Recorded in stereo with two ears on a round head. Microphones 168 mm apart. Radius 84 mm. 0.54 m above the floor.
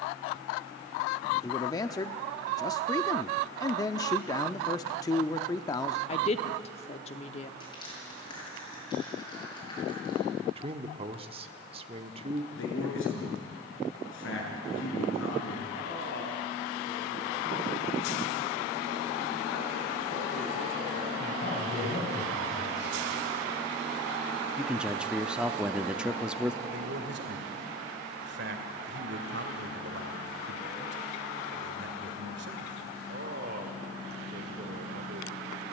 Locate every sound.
1.4 s a man speaking: 20° left (ahead or behind), 0.6 m
6.1 s a woman speaking: 35° left (ahead or behind), 1.1 m
7.6 s crushing: 25° left (ahead or behind), 8.5 m
10.4 s a man speaking: 30° right (ahead or behind), 1.0 m
12.5 s a man speaking: 80° left, 7.5 m
15.8 s a man speaking: 60° left (ahead or behind), 5.5 m
21.2 s a man speaking: 45° left (ahead or behind), 4 m
24.6 s a man speaking: 5° right (ahead or behind), 0.6 m
26.7 s a man speaking: 65° right (ahead or behind), 2.5 m
33.1 s a man speaking: 55° right (ahead or behind), 1.8 m